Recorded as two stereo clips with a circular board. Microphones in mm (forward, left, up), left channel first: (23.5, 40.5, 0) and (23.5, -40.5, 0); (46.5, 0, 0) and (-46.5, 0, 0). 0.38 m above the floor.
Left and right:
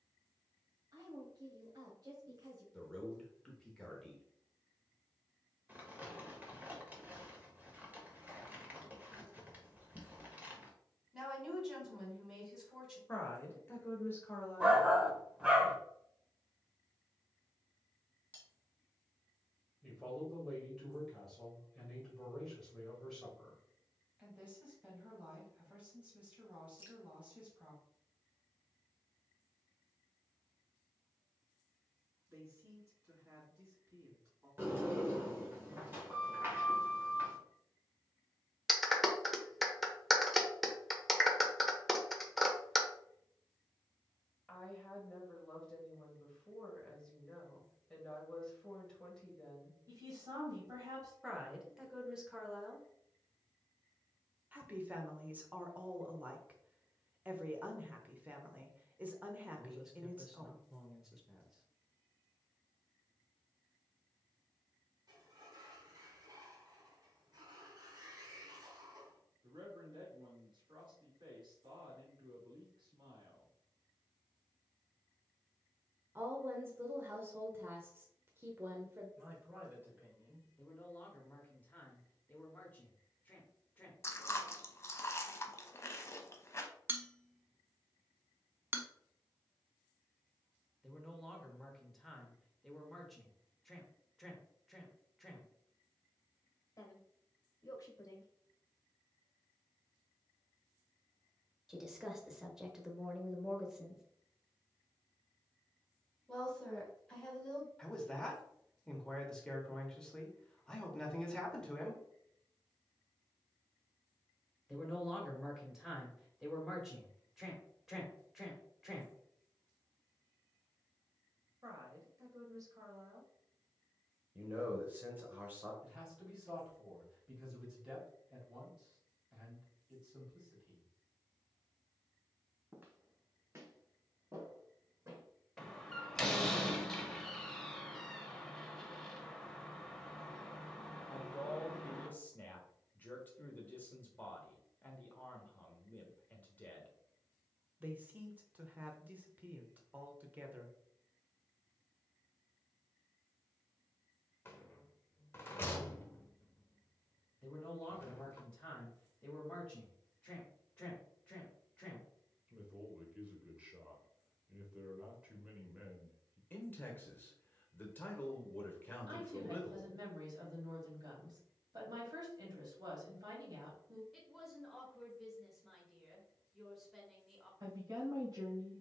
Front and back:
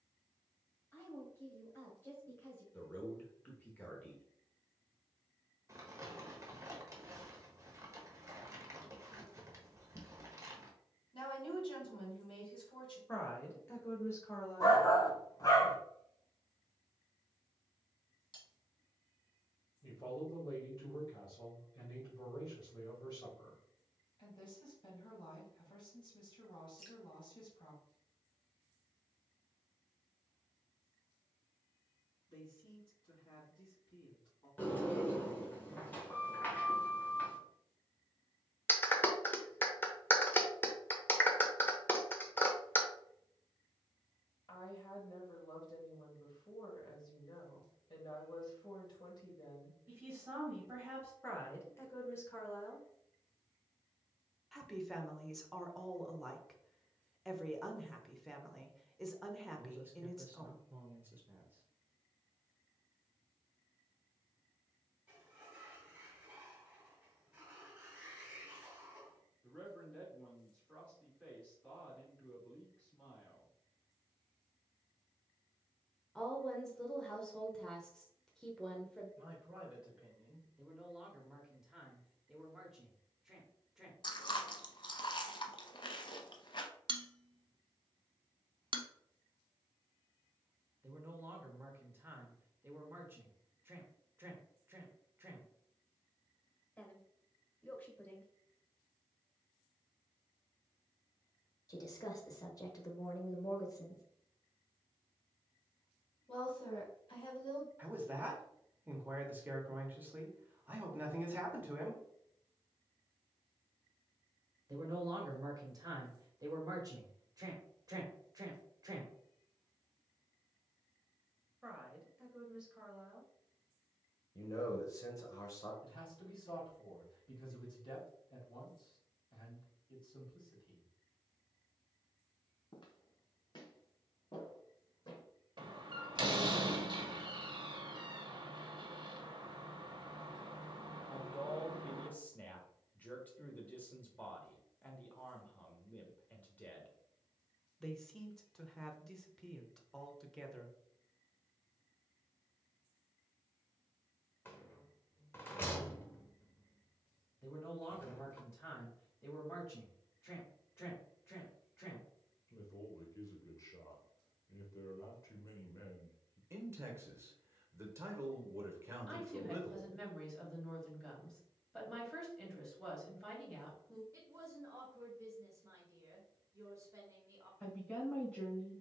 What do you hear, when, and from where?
0.9 s a woman speaking: 60° right, 1.8 m
2.7 s a man speaking: 20° left, 1.0 m
5.7 s crumpling: 145° right, 1.2 m
11.1 s a woman speaking: 10° right, 2.5 m
13.1 s a woman speaking: 45° left, 1.3 m
14.6 s a shout: 20° right, 1.1 m
18.3 s cutlery clinking: 25° left, 1.7 m
19.8 s a man speaking: straight ahead, 1.8 m
24.2 s a woman speaking: 20° right, 2.5 m
26.8 s dripping: 80° right, 1.6 m
32.3 s a man speaking: 25° right, 3 m
34.6 s a sliding door: 55° right, 1.6 m
38.7 s a clap: straight ahead, 0.7 m
44.5 s a woman speaking: 10° left, 1.8 m
49.9 s a woman speaking: 115° right, 2 m
51.2 s a woman speaking: 15° right, 1.2 m
54.5 s a woman speaking: 85° right, 0.8 m
59.6 s a man speaking: 165° right, 0.8 m
65.1 s a sliding door: 110° right, 2.0 m
69.4 s a man speaking: 85° right, 2.5 m
76.2 s a woman speaking: 75° right, 0.8 m
79.2 s a man speaking: 115° right, 1.5 m
80.6 s a man speaking: 100° left, 1.2 m
84.0 s chewing: 35° left, 0.6 m
86.9 s a bell: 155° right, 0.7 m
90.8 s a man speaking: 175° left, 1.1 m
96.8 s a woman speaking: 65° left, 1.4 m
101.7 s a woman speaking: 10° right, 1.1 m
106.3 s a woman speaking: 10° left, 2.5 m
107.8 s a man speaking: 155° left, 1.1 m
114.7 s a man speaking: 175° right, 1.8 m
121.6 s a woman speaking: 105° right, 1.5 m
124.3 s a man speaking: 30° right, 1.2 m
125.8 s a man speaking: 15° right, 2.5 m
132.7 s footsteps: 25° right, 0.8 m; by 135.2 s 40° right, 3 m
135.6 s a door slam: 170° left, 0.9 m
141.1 s a man speaking: 50° left, 1.2 m
147.8 s a man speaking: 75° right, 0.8 m
154.4 s a rattle: 50° left, 0.9 m
157.4 s a man speaking: 30° left, 1.6 m
162.5 s a man speaking: 25° right, 1.0 m
166.5 s a man speaking: 140° left, 1.2 m
169.1 s a woman speaking: 85° right, 2.5 m
174.1 s a woman speaking: straight behind, 1.6 m
177.6 s a woman speaking: 75° right, 2 m